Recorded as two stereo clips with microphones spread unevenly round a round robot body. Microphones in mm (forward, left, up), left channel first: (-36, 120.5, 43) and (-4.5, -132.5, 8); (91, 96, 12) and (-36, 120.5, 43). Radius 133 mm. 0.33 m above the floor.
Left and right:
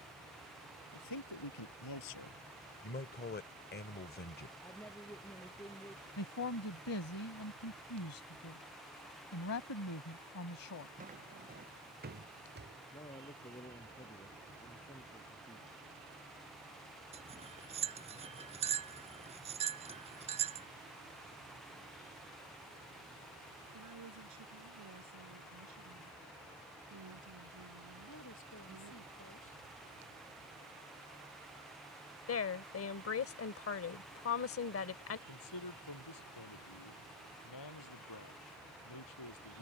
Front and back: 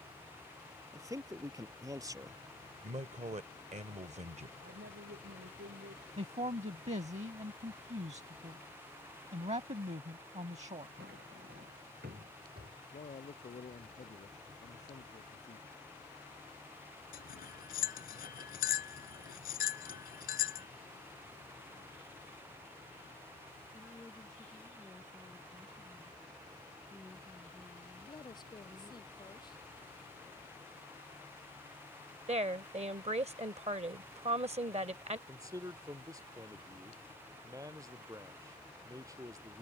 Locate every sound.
0.9 s a man speaking: 105° left
2.8 s a man speaking: 145° left
4.6 s a woman speaking: 175° left
6.2 s a man speaking: 125° left
11.0 s footsteps: 145° right; by 12.8 s 135° right
12.9 s a man speaking: 25° left
17.1 s cutlery clinking: 15° right
23.7 s a woman speaking: 95° right
28.1 s a woman speaking: 50° left
32.3 s a woman speaking: 130° left
35.3 s a man speaking: 105° left